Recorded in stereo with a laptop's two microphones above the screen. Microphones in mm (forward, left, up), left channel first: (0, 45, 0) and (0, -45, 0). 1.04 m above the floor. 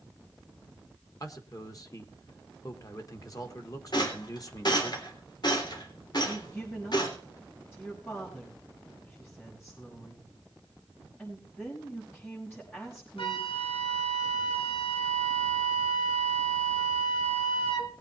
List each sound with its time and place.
1.2 s a man speaking: 40° left (ahead or behind), 1.2 m
3.9 s a rattle: 55° left (ahead or behind), 3 m
6.2 s a woman speaking: 25° left (ahead or behind), 6 m
13.2 s a flute: 80° left, 1.7 m